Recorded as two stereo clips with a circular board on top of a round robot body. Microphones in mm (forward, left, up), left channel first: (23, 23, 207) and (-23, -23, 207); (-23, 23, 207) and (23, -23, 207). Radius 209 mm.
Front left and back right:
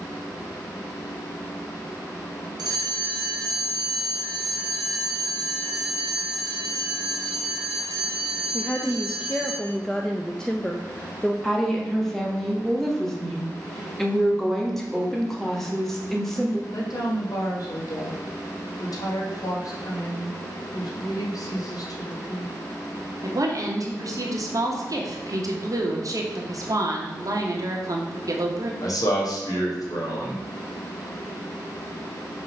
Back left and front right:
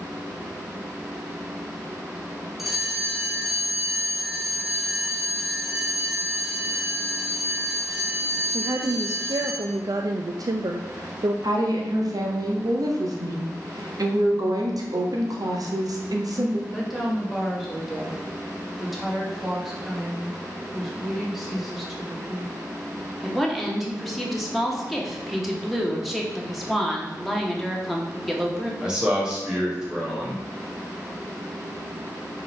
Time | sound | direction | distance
2.6 | a bell | 135° right | 0.7 m
8.5 | a woman speaking | 35° right | 0.6 m
11.4 | a woman speaking | 40° right | 1.6 m
16.7 | a woman speaking | 40° left | 2 m
23.2 | a woman speaking | 135° right | 1.7 m
28.8 | a man speaking | 30° left | 1.9 m